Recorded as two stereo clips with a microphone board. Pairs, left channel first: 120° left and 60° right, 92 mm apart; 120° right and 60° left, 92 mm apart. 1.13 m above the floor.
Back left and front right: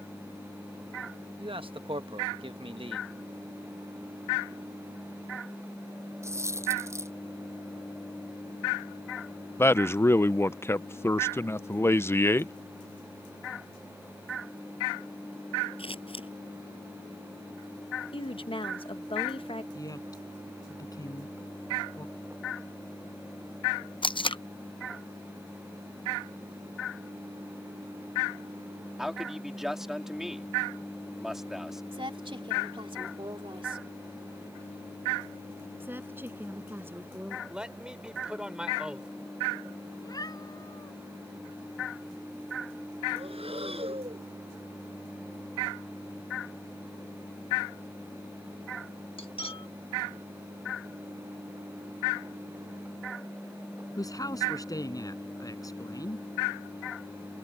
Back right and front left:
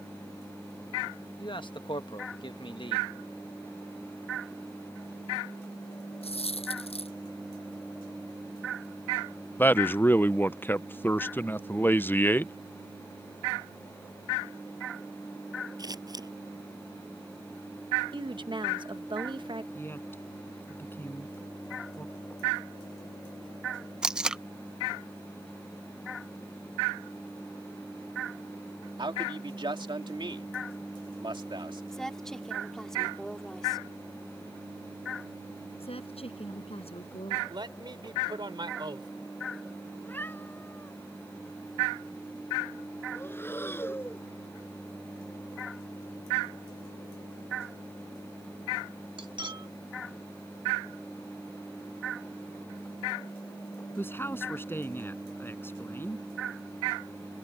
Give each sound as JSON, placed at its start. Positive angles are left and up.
{"t": 1.4, "sound": "a man speaking", "azimuth_deg": -85}
{"t": 6.2, "sound": "a dropped coin", "azimuth_deg": -120}
{"t": 9.6, "sound": "a man speaking", "azimuth_deg": 175}
{"t": 15.8, "sound": "scissors", "azimuth_deg": 105}
{"t": 18.1, "sound": "a woman speaking", "azimuth_deg": 95}
{"t": 19.7, "sound": "a woman speaking", "azimuth_deg": 170}
{"t": 24.0, "sound": "tape being pulled", "azimuth_deg": 140}
{"t": 29.0, "sound": "a man speaking", "azimuth_deg": 25}
{"t": 31.9, "sound": "a woman speaking", "azimuth_deg": -35}
{"t": 35.8, "sound": "a woman speaking", "azimuth_deg": -130}
{"t": 37.5, "sound": "a man speaking", "azimuth_deg": 20}
{"t": 40.0, "sound": "a cat meowing", "azimuth_deg": 170}
{"t": 43.1, "sound": "breathing", "azimuth_deg": -55}
{"t": 49.2, "sound": "cutlery clinking", "azimuth_deg": 100}
{"t": 54.0, "sound": "a man speaking", "azimuth_deg": 170}